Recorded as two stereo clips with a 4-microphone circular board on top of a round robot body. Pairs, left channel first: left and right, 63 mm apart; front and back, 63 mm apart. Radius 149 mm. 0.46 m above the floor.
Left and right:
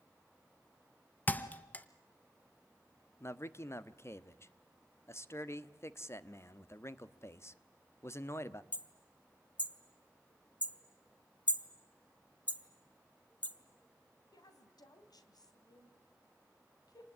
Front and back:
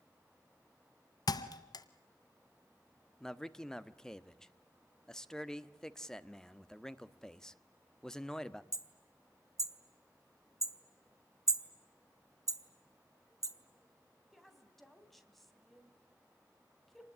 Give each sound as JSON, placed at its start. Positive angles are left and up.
{"t": 1.3, "sound": "a thud", "azimuth_deg": 25, "distance_m": 1.1}
{"t": 3.2, "sound": "a man speaking", "azimuth_deg": 80, "distance_m": 1.5}
{"t": 8.7, "sound": "hammering", "azimuth_deg": 155, "distance_m": 1.9}
{"t": 14.3, "sound": "a woman speaking", "azimuth_deg": 90, "distance_m": 3.5}